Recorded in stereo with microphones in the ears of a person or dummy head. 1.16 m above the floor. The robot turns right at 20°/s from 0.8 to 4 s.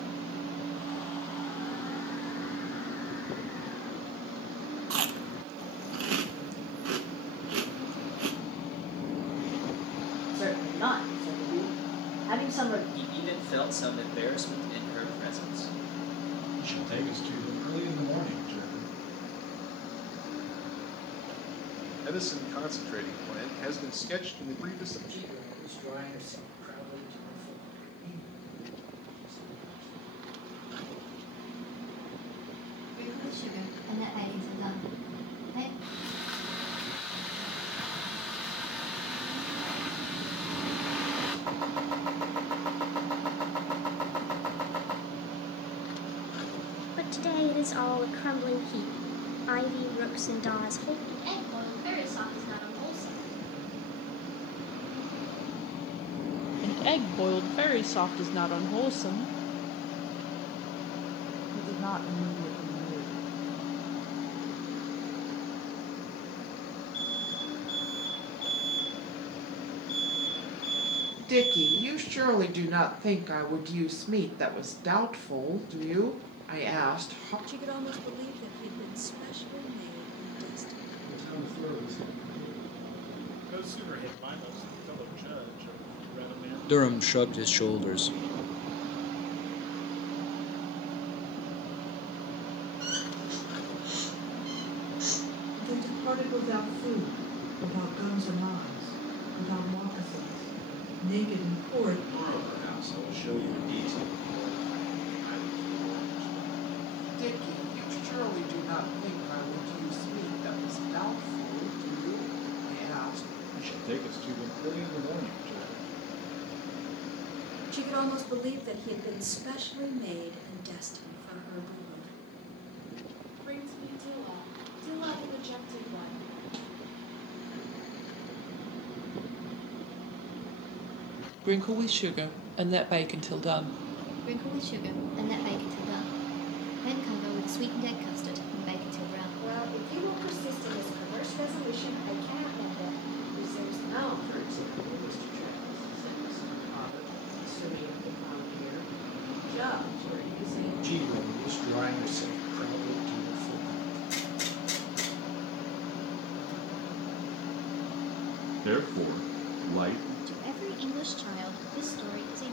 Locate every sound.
4.9 s chewing: 80° right, 0.7 m
10.3 s a woman speaking: 15° right (ahead or behind), 2.5 m
12.9 s a man speaking: 65° left (ahead or behind), 2 m
16.6 s a man speaking: 80° right, 9 m
21.8 s a man speaking: 5° left (ahead or behind), 1.3 m
25.1 s a man speaking: 60° right (ahead or behind), 4.5 m
27.8 s a man speaking: 55° right (ahead or behind), 4.5 m
33.0 s a woman speaking: 55° right (ahead or behind), 7 m
35.8 s sawing: 5° right (ahead or behind), 0.9 m
41.5 s chopping: 15° right (ahead or behind), 3 m
47.0 s a woman speaking: 45° left (ahead or behind), 0.8 m
51.1 s a woman speaking: 85° right, 4.5 m
56.6 s a woman speaking: 30° left (ahead or behind), 0.5 m
61.5 s a woman speaking: 10° left (ahead or behind), 0.6 m
66.9 s an alarm: 5° left (ahead or behind), 4 m
71.3 s a woman speaking: 50° right (ahead or behind), 1.3 m
77.5 s a woman speaking: 55° right (ahead or behind), 0.9 m
81.0 s a man speaking: 70° right (ahead or behind), 7.5 m
83.5 s a man speaking: 55° right (ahead or behind), 1.6 m
86.7 s a man speaking: 30° left (ahead or behind), 0.6 m
92.8 s a squeak: 70° right (ahead or behind), 6.5 m
95.6 s a woman speaking: 65° right (ahead or behind), 4 m
102.0 s a man speaking: 85° right, 7.5 m
107.2 s a woman speaking: 70° left (ahead or behind), 3 m
113.6 s a man speaking: 40° right (ahead or behind), 1.5 m
117.7 s a woman speaking: 80° right, 2.5 m
123.5 s a woman speaking: 75° right (ahead or behind), 7 m
126.5 s a snare drum: 30° right (ahead or behind), 0.7 m
131.5 s a woman speaking: 40° right (ahead or behind), 0.9 m
134.3 s a woman speaking: 55° right (ahead or behind), 1.0 m
139.4 s a woman speaking: 75° right (ahead or behind), 3 m
143.9 s a woman speaking: 70° right (ahead or behind), 4.5 m
150.8 s a man speaking: 80° right, 3 m
154.1 s a gunshot: 55° left (ahead or behind), 3 m
158.6 s a man speaking: 80° right, 1.0 m
160.3 s a woman speaking: 30° right (ahead or behind), 0.6 m